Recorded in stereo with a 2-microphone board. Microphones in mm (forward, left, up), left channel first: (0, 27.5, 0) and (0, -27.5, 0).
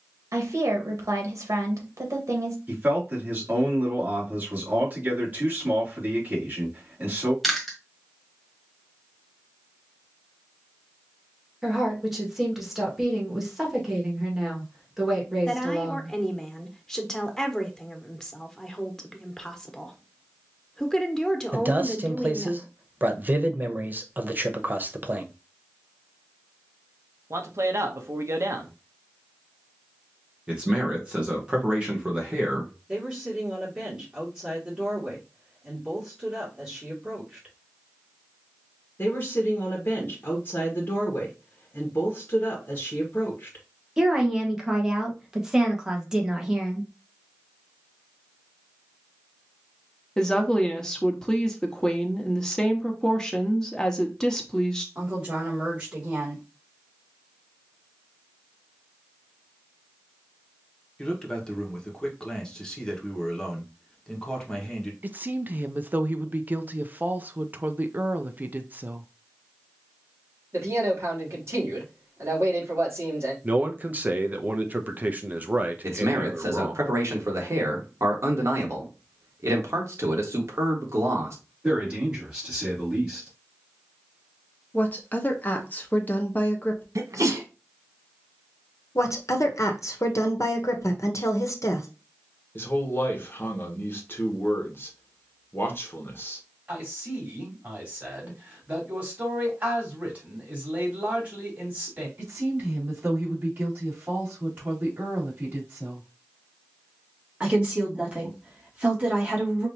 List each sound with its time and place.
0.3 s a woman speaking: 70° right (ahead or behind), 1.7 m
2.7 s a man speaking: 35° right (ahead or behind), 3 m
7.4 s chewing: centre (ahead or behind), 1.4 m
11.6 s a woman speaking: 5° right (ahead or behind), 1.9 m
15.5 s a woman speaking: 10° left (ahead or behind), 1.0 m
21.5 s a man speaking: 35° right (ahead or behind), 0.8 m
27.3 s a man speaking: 60° right (ahead or behind), 1.0 m
30.5 s a man speaking: 20° right (ahead or behind), 1.3 m
32.9 s a woman speaking: 20° right (ahead or behind), 2.5 m
39.0 s a woman speaking: 40° left (ahead or behind), 1.4 m
44.0 s a woman speaking: 10° right (ahead or behind), 1.4 m
50.2 s a woman speaking: 10° left (ahead or behind), 0.8 m
55.0 s a woman speaking: 20° right (ahead or behind), 2.5 m
61.0 s a man speaking: 15° left (ahead or behind), 1.5 m
65.0 s a woman speaking: 30° right (ahead or behind), 0.7 m
70.5 s a man speaking: 55° right (ahead or behind), 3 m
73.4 s a man speaking: 30° right (ahead or behind), 0.7 m
75.8 s a man speaking: 55° right (ahead or behind), 1.8 m
81.6 s a man speaking: 30° right (ahead or behind), 3 m
84.7 s a woman speaking: 35° left (ahead or behind), 1.2 m
87.0 s a sneeze: 75° right (ahead or behind), 1.5 m
89.0 s a woman speaking: 70° left (ahead or behind), 1.0 m
92.5 s a man speaking: 40° left (ahead or behind), 1.4 m
96.7 s a man speaking: 30° right (ahead or behind), 4 m
102.2 s a woman speaking: 40° right (ahead or behind), 3.5 m
107.4 s a woman speaking: 25° right (ahead or behind), 2.5 m